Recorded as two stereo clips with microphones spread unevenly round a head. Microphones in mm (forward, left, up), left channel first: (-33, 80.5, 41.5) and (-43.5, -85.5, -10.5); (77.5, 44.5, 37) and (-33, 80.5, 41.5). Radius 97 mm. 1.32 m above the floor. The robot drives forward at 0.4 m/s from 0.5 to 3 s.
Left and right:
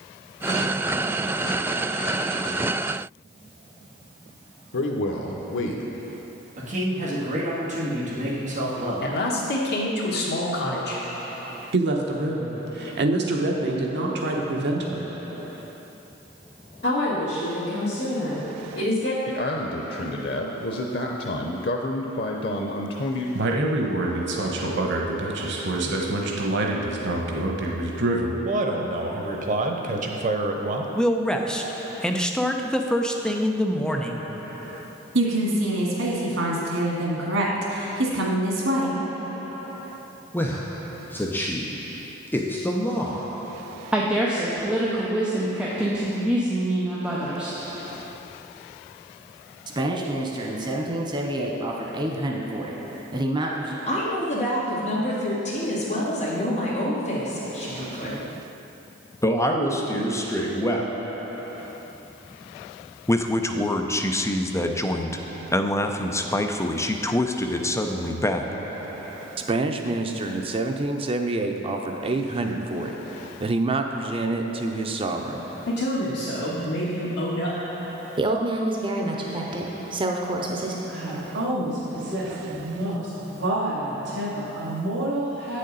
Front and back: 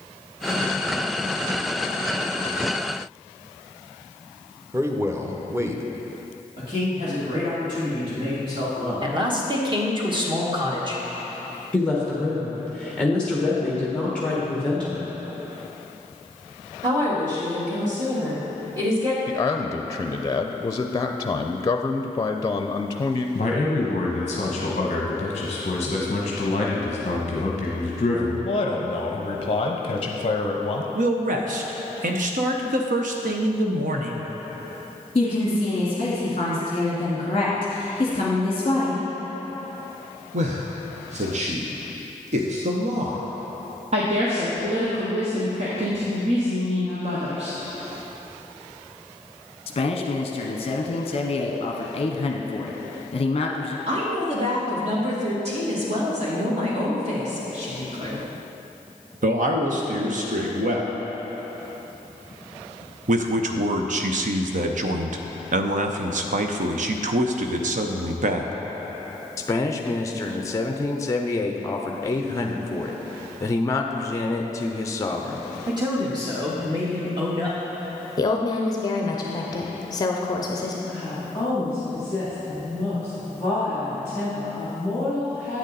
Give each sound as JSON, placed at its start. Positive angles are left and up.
{"t": 4.7, "sound": "a man speaking", "azimuth_deg": 95, "distance_m": 1.0}
{"t": 6.6, "sound": "a man speaking", "azimuth_deg": -135, "distance_m": 2.0}
{"t": 9.0, "sound": "a man speaking", "azimuth_deg": 115, "distance_m": 1.6}
{"t": 11.7, "sound": "a woman speaking", "azimuth_deg": -100, "distance_m": 1.1}
{"t": 16.8, "sound": "a woman speaking", "azimuth_deg": 115, "distance_m": 2.0}
{"t": 19.3, "sound": "a man speaking", "azimuth_deg": 45, "distance_m": 0.5}
{"t": 23.4, "sound": "a man speaking", "azimuth_deg": -65, "distance_m": 1.0}
{"t": 28.4, "sound": "a man speaking", "azimuth_deg": -60, "distance_m": 0.8}
{"t": 30.9, "sound": "a man speaking", "azimuth_deg": 175, "distance_m": 0.7}
{"t": 35.1, "sound": "a woman speaking", "azimuth_deg": -80, "distance_m": 1.9}
{"t": 40.3, "sound": "a man speaking", "azimuth_deg": 175, "distance_m": 0.7}
{"t": 43.9, "sound": "a woman speaking", "azimuth_deg": -170, "distance_m": 1.0}
{"t": 49.7, "sound": "a man speaking", "azimuth_deg": -45, "distance_m": 0.8}
{"t": 53.9, "sound": "a woman speaking", "azimuth_deg": 140, "distance_m": 2.5}
{"t": 59.2, "sound": "a man speaking", "azimuth_deg": 160, "distance_m": 1.0}
{"t": 63.1, "sound": "a man speaking", "azimuth_deg": 165, "distance_m": 0.6}
{"t": 69.4, "sound": "a man speaking", "azimuth_deg": -75, "distance_m": 0.6}
{"t": 75.7, "sound": "a man speaking", "azimuth_deg": 110, "distance_m": 1.2}
{"t": 78.2, "sound": "a woman speaking", "azimuth_deg": -65, "distance_m": 0.6}
{"t": 80.9, "sound": "a woman speaking", "azimuth_deg": -95, "distance_m": 2.5}